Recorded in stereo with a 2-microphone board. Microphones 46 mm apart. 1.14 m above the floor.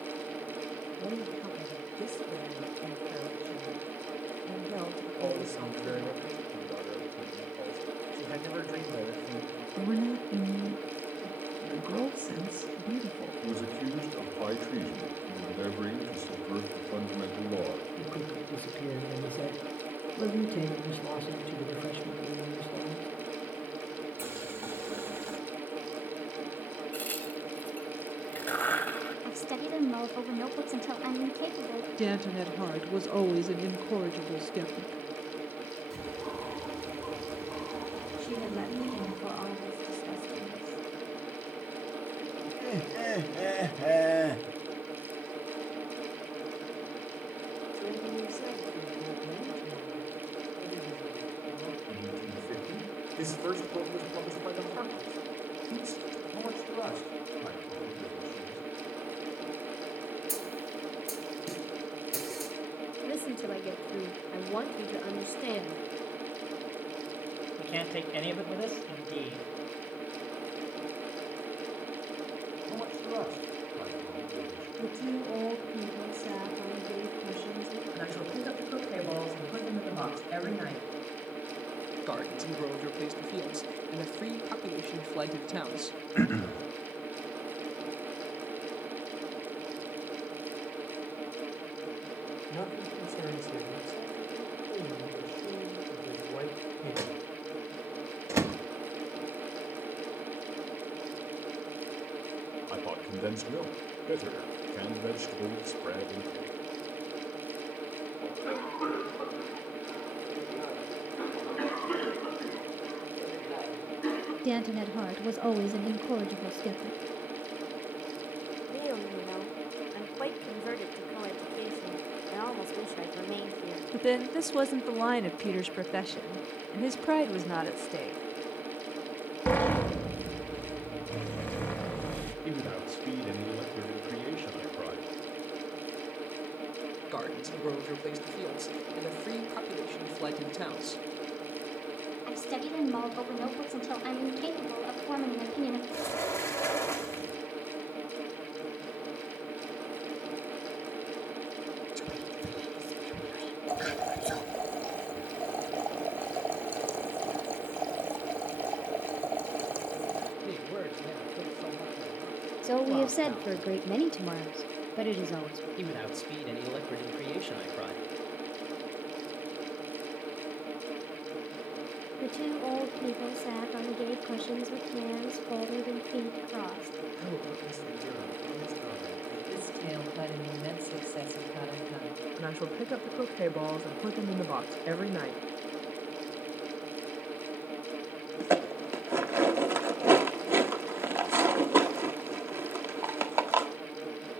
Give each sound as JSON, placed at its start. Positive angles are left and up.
{"t": 1.0, "sound": "a woman speaking", "side_deg": -50, "distance_m": 1.4}
{"t": 5.2, "sound": "a man speaking", "side_deg": -70, "distance_m": 2.0}
{"t": 9.8, "sound": "a woman speaking", "side_deg": -35, "distance_m": 1.4}
{"t": 13.4, "sound": "a man speaking", "side_deg": -70, "distance_m": 4.0}
{"t": 18.0, "sound": "a man speaking", "side_deg": 40, "distance_m": 3.0}
{"t": 24.2, "sound": "boiling", "side_deg": -55, "distance_m": 2.0}
{"t": 26.9, "sound": "a crack", "side_deg": 40, "distance_m": 3.0}
{"t": 29.2, "sound": "a woman speaking", "side_deg": -75, "distance_m": 1.0}
{"t": 32.0, "sound": "a woman speaking", "side_deg": -20, "distance_m": 1.2}
{"t": 35.9, "sound": "a bird", "side_deg": 10, "distance_m": 9.0}
{"t": 38.2, "sound": "a woman speaking", "side_deg": 20, "distance_m": 4.0}
{"t": 42.5, "sound": "laughter", "side_deg": 25, "distance_m": 0.9}
{"t": 47.7, "sound": "a woman speaking", "side_deg": 60, "distance_m": 2.5}
{"t": 51.9, "sound": "a man speaking", "side_deg": -80, "distance_m": 5.0}
{"t": 56.3, "sound": "a man speaking", "side_deg": 60, "distance_m": 7.0}
{"t": 60.3, "sound": "a snare drum", "side_deg": -5, "distance_m": 5.0}
{"t": 63.0, "sound": "a woman speaking", "side_deg": 45, "distance_m": 1.8}
{"t": 67.6, "sound": "a man speaking", "side_deg": 30, "distance_m": 1.9}
{"t": 72.7, "sound": "a man speaking", "side_deg": -65, "distance_m": 3.5}
{"t": 74.8, "sound": "a woman speaking", "side_deg": -55, "distance_m": 6.5}
{"t": 77.9, "sound": "a woman speaking", "side_deg": -5, "distance_m": 7.5}
{"t": 82.1, "sound": "a man speaking", "side_deg": -20, "distance_m": 1.0}
{"t": 86.2, "sound": "throat clearing", "side_deg": 65, "distance_m": 1.1}
{"t": 92.5, "sound": "a man speaking", "side_deg": 70, "distance_m": 3.0}
{"t": 97.0, "sound": "a microwave", "side_deg": -80, "distance_m": 1.1}
{"t": 102.7, "sound": "a man speaking", "side_deg": -75, "distance_m": 1.8}
{"t": 108.2, "sound": "a cough", "side_deg": 40, "distance_m": 8.5}
{"t": 111.4, "sound": "a cough", "side_deg": 30, "distance_m": 8.0}
{"t": 114.4, "sound": "a woman speaking", "side_deg": -25, "distance_m": 1.1}
{"t": 118.7, "sound": "a woman speaking", "side_deg": 55, "distance_m": 1.1}
{"t": 123.9, "sound": "a woman speaking", "side_deg": 10, "distance_m": 0.6}
{"t": 129.5, "sound": "a sliding door", "side_deg": 45, "distance_m": 1.2}
{"t": 132.4, "sound": "a man speaking", "side_deg": -20, "distance_m": 2.0}
{"t": 137.1, "sound": "a man speaking", "side_deg": 10, "distance_m": 1.8}
{"t": 142.3, "sound": "a woman speaking", "side_deg": 15, "distance_m": 2.5}
{"t": 145.9, "sound": "a sliding door", "side_deg": 85, "distance_m": 2.5}
{"t": 152.0, "sound": "whispering", "side_deg": 15, "distance_m": 1.0}
{"t": 153.7, "sound": "boiling", "side_deg": -45, "distance_m": 1.6}
{"t": 160.4, "sound": "a man speaking", "side_deg": 15, "distance_m": 1.6}
{"t": 162.6, "sound": "a woman speaking", "side_deg": 25, "distance_m": 0.8}
{"t": 165.8, "sound": "a man speaking", "side_deg": 10, "distance_m": 1.4}
{"t": 172.2, "sound": "a woman speaking", "side_deg": 25, "distance_m": 1.6}
{"t": 177.2, "sound": "a man speaking", "side_deg": -75, "distance_m": 3.5}
{"t": 179.5, "sound": "a woman speaking", "side_deg": -40, "distance_m": 3.0}
{"t": 182.3, "sound": "a woman speaking", "side_deg": -45, "distance_m": 0.8}
{"t": 188.4, "sound": "dishes clattering", "side_deg": -60, "distance_m": 1.5}